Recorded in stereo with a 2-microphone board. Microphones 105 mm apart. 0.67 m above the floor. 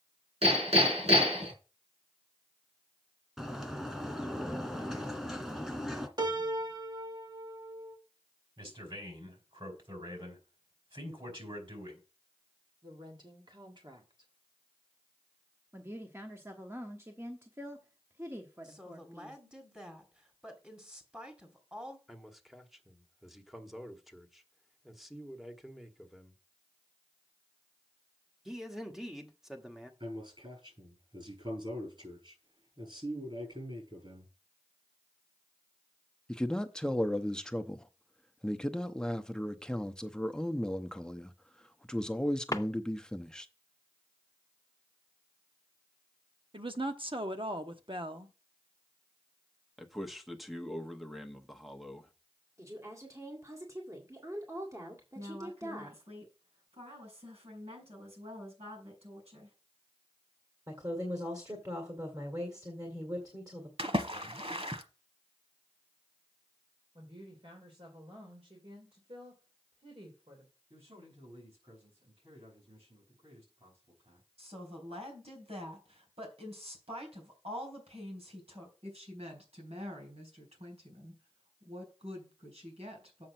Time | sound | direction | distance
0.4 | hammering | 80° right | 4.5 m
3.4 | a bird | 5° right (ahead or behind) | 2 m
6.2 | a piano | 45° right (ahead or behind) | 1.0 m
8.6 | a man speaking | 55° right (ahead or behind) | 4.5 m
12.8 | a woman speaking | 50° right (ahead or behind) | 1.6 m
15.7 | a woman speaking | 25° right (ahead or behind) | 1.1 m
18.6 | a woman speaking | 15° right (ahead or behind) | 1.9 m
22.1 | a man speaking | 5° right (ahead or behind) | 1.3 m
28.4 | a man speaking | 5° right (ahead or behind) | 1.3 m
30.0 | a man speaking | 50° right (ahead or behind) | 6 m
36.3 | a man speaking | 10° left (ahead or behind) | 0.7 m
42.5 | a drawer | 35° left (ahead or behind) | 0.6 m
46.5 | a woman speaking | 55° right (ahead or behind) | 0.9 m
49.8 | a man speaking | centre (ahead or behind) | 1.0 m
52.6 | a woman speaking | 30° right (ahead or behind) | 1.9 m
55.1 | a woman speaking | 80° right | 7 m
60.7 | a woman speaking | 35° right (ahead or behind) | 1.9 m
63.8 | a splash | 70° right (ahead or behind) | 1.0 m
67.0 | a woman speaking | 65° right (ahead or behind) | 2.5 m
70.7 | a man speaking | 65° right (ahead or behind) | 5.5 m
74.4 | a woman speaking | 75° right (ahead or behind) | 3.5 m
78.8 | a woman speaking | 80° right | 4.5 m